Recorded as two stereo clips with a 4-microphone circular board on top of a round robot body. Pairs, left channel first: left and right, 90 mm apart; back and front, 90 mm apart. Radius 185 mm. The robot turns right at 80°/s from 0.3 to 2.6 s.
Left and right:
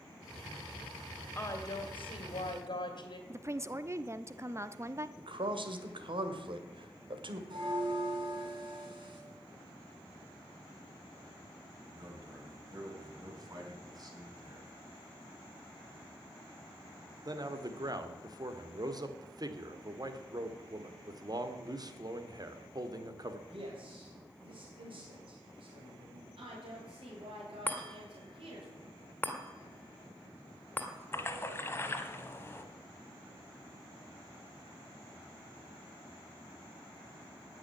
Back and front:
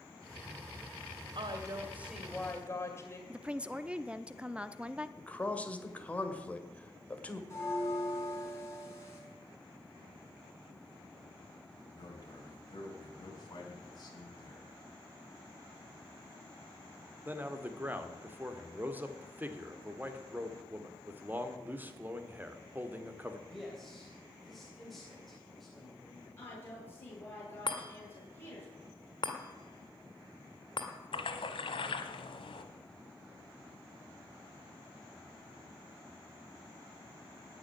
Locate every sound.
1.4 s a woman speaking: 20° left, 2.5 m; by 3.2 s 120° left, 2.5 m
3.3 s a woman speaking: 65° right, 1.0 m
5.2 s a man speaking: 105° right, 2 m
7.5 s a bell: 120° right, 4 m
11.9 s a man speaking: 135° right, 4 m
17.2 s a man speaking: 65° right, 1.9 m
23.5 s a man speaking: 90° right, 3 m
26.4 s a woman speaking: 115° right, 8.5 m
27.7 s a chime: 160° left, 2.5 m
31.1 s a splash: 155° left, 1.2 m